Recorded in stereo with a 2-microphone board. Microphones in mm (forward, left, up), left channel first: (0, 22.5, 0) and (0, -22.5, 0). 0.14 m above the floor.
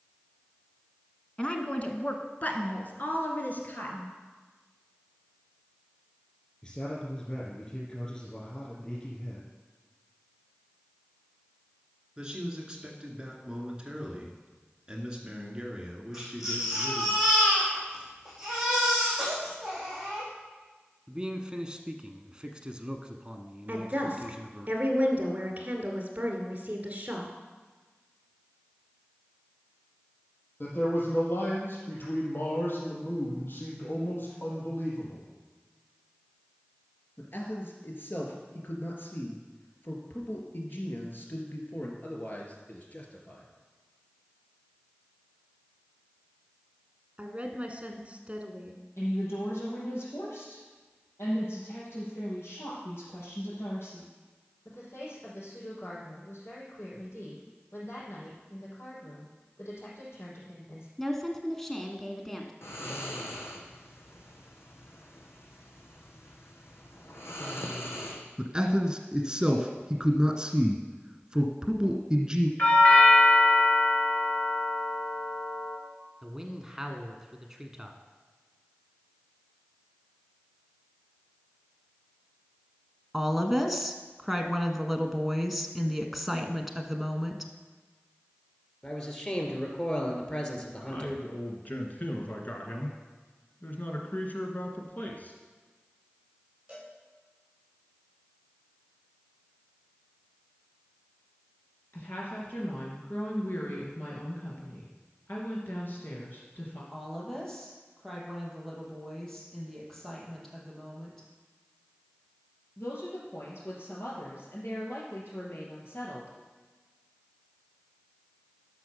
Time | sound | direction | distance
1.4 | a woman speaking | 25° left (ahead or behind) | 1.2 m
6.6 | a man speaking | 20° left (ahead or behind) | 3.5 m
12.2 | a man speaking | 20° right (ahead or behind) | 2 m
16.1 | a baby crying | 10° right (ahead or behind) | 5.5 m
21.1 | a man speaking | 20° right (ahead or behind) | 1.0 m
23.7 | a woman speaking | 35° right (ahead or behind) | 2 m
30.6 | a man speaking | 60° left (ahead or behind) | 4.5 m
37.2 | a man speaking | 50° left (ahead or behind) | 2.5 m
42.0 | a man speaking | 35° left (ahead or behind) | 2.5 m
47.2 | a woman speaking | 30° right (ahead or behind) | 1.3 m
49.0 | a woman speaking | 75° left (ahead or behind) | 5 m
54.6 | a woman speaking | 75° left (ahead or behind) | 5.5 m
61.0 | a woman speaking | 10° left (ahead or behind) | 1.3 m
62.6 | snoring | 80° left | 2 m
68.4 | a man speaking | 15° right (ahead or behind) | 1.5 m
72.6 | a doorbell | 45° left (ahead or behind) | 3 m
76.2 | a man speaking | 10° right (ahead or behind) | 1.2 m
83.1 | a woman speaking | 5° right (ahead or behind) | 1.1 m
88.8 | a man speaking | 25° left (ahead or behind) | 2.5 m
90.9 | a man speaking | 45° left (ahead or behind) | 1.9 m
96.7 | a cowbell | 25° right (ahead or behind) | 6 m
101.9 | a woman speaking | 55° left (ahead or behind) | 2.5 m
106.9 | a woman speaking | 5° left (ahead or behind) | 4 m
112.8 | a woman speaking | 65° left (ahead or behind) | 2.5 m